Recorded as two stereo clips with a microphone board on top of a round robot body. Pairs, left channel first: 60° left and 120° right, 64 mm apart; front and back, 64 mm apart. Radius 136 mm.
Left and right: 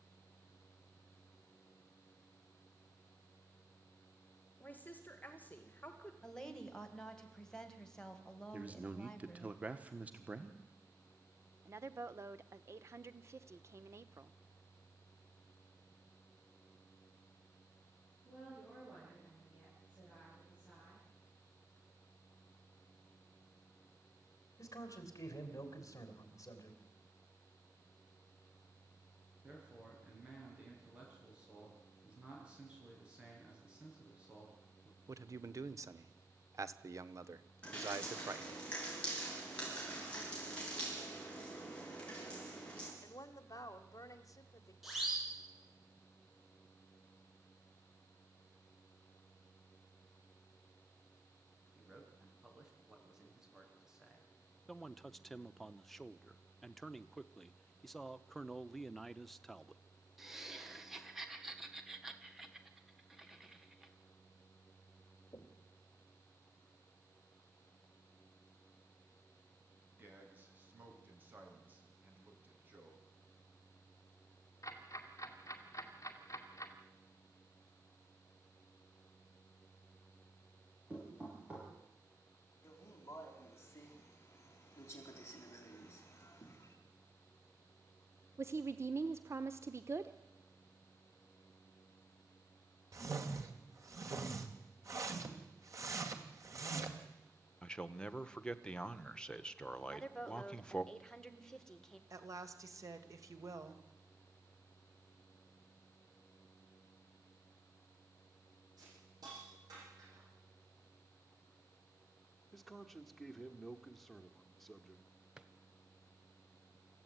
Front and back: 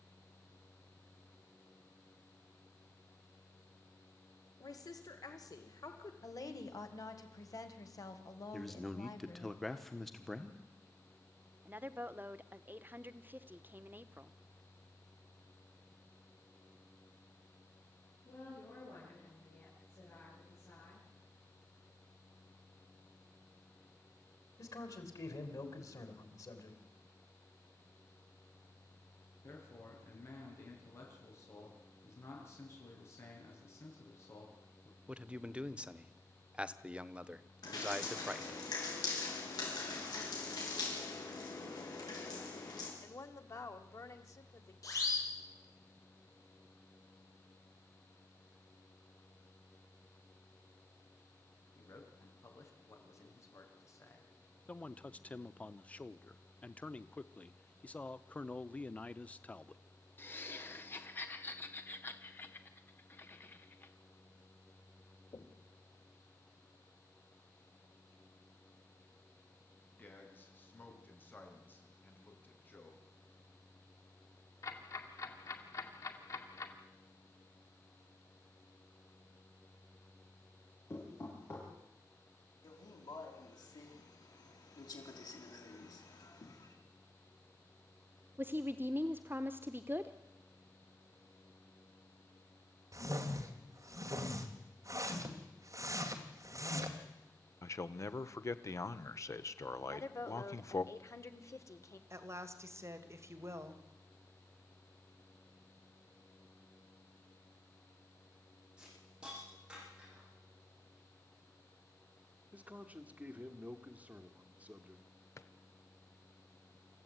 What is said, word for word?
Why, Sister Elsie, how could... A lady ought not to present herself alone. There is no need to telegraph for Mister Brain. Another boatload of eight hundred fifty came in April. Well, you're wonderful, yet, said I with a sigh. His conscience gave him no concern upon the subject. Therefore, a man of the intellectual soul is not essentially the same as the sensitive soul. What have you been doing, Sonny? Asked the young mother, whose eyes had brightened. And when the bow of burning sympathy... He wrote and published what was in his heart to say. Someone touched him upon the shoulder, and turning quickly, he saw Colonel Leonidas Talbot. Gads smoked in silence and looked at Joe. Eu vim embora com você. Não tinha acontecido nada disso. Was he redeeming his promise to be good? I shall never forget the honor, said Starlight, walking forward. eight hundred fifty came. At last he said, if you will. His conscience gave him no concern upon the subject.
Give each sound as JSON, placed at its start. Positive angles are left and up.
{"t": 4.6, "sound": "a woman speaking", "azimuth_deg": 0, "distance_m": 1.8}
{"t": 6.2, "sound": "a woman speaking", "azimuth_deg": -20, "distance_m": 2.5}
{"t": 8.5, "sound": "a man speaking", "azimuth_deg": -85, "distance_m": 1.4}
{"t": 11.7, "sound": "a woman speaking", "azimuth_deg": -130, "distance_m": 1.2}
{"t": 18.2, "sound": "a woman speaking", "azimuth_deg": -50, "distance_m": 9.0}
{"t": 24.6, "sound": "a man speaking", "azimuth_deg": 25, "distance_m": 3.5}
{"t": 29.4, "sound": "a man speaking", "azimuth_deg": -50, "distance_m": 6.0}
{"t": 35.1, "sound": "a man speaking", "azimuth_deg": -110, "distance_m": 1.3}
{"t": 37.6, "sound": "dripping", "azimuth_deg": -15, "distance_m": 7.0}
{"t": 43.0, "sound": "a woman speaking", "azimuth_deg": 35, "distance_m": 1.9}
{"t": 44.8, "sound": "a siren", "azimuth_deg": -35, "distance_m": 5.5}
{"t": 51.8, "sound": "a man speaking", "azimuth_deg": -40, "distance_m": 4.5}
{"t": 54.7, "sound": "a man speaking", "azimuth_deg": -25, "distance_m": 0.8}
{"t": 60.2, "sound": "laughter", "azimuth_deg": -40, "distance_m": 1.7}
{"t": 65.3, "sound": "knocking", "azimuth_deg": 15, "distance_m": 2.5}
{"t": 70.0, "sound": "a man speaking", "azimuth_deg": -60, "distance_m": 4.5}
{"t": 74.6, "sound": "ticking", "azimuth_deg": 25, "distance_m": 2.5}
{"t": 80.9, "sound": "knocking", "azimuth_deg": -50, "distance_m": 6.5}
{"t": 82.6, "sound": "a man speaking", "azimuth_deg": 10, "distance_m": 4.5}
{"t": 88.4, "sound": "a woman speaking", "azimuth_deg": -140, "distance_m": 1.0}
{"t": 92.9, "sound": "a whoosh", "azimuth_deg": -150, "distance_m": 2.5}
{"t": 97.6, "sound": "a man speaking", "azimuth_deg": -15, "distance_m": 1.3}
{"t": 99.8, "sound": "a woman speaking", "azimuth_deg": -20, "distance_m": 1.9}
{"t": 102.1, "sound": "a woman speaking", "azimuth_deg": -140, "distance_m": 2.5}
{"t": 108.8, "sound": "a hiss", "azimuth_deg": -105, "distance_m": 10.0}
{"t": 112.5, "sound": "a man speaking", "azimuth_deg": 145, "distance_m": 1.6}
{"t": 115.4, "sound": "a drawer", "azimuth_deg": -45, "distance_m": 1.0}